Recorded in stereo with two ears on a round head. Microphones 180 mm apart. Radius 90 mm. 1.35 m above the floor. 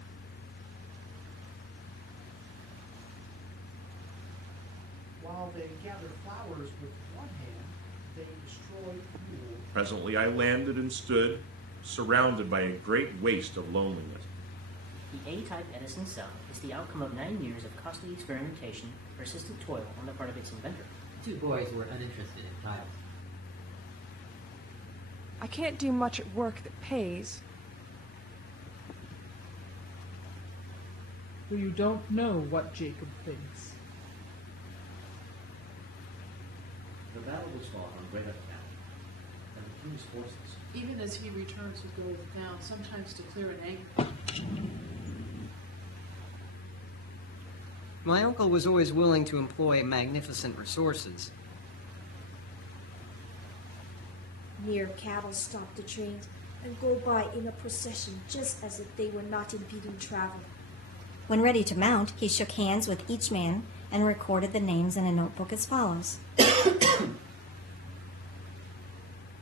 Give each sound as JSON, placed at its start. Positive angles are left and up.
{"t": 5.2, "sound": "a man speaking", "side_deg": -10, "distance_m": 8.5}
{"t": 9.8, "sound": "a man speaking", "side_deg": -60, "distance_m": 1.6}
{"t": 15.1, "sound": "a man speaking", "side_deg": -5, "distance_m": 3.5}
{"t": 21.2, "sound": "a man speaking", "side_deg": -40, "distance_m": 3.5}
{"t": 25.4, "sound": "a woman speaking", "side_deg": -5, "distance_m": 0.5}
{"t": 31.5, "sound": "a woman speaking", "side_deg": 40, "distance_m": 0.8}
{"t": 37.1, "sound": "a man speaking", "side_deg": -40, "distance_m": 3.0}
{"t": 40.7, "sound": "a woman speaking", "side_deg": -90, "distance_m": 3.5}
{"t": 44.0, "sound": "a drawer", "side_deg": 30, "distance_m": 0.5}
{"t": 48.0, "sound": "a man speaking", "side_deg": 85, "distance_m": 0.7}
{"t": 54.6, "sound": "a woman speaking", "side_deg": 45, "distance_m": 1.7}
{"t": 61.3, "sound": "a woman speaking", "side_deg": 30, "distance_m": 0.9}
{"t": 66.4, "sound": "a cough", "side_deg": -30, "distance_m": 1.9}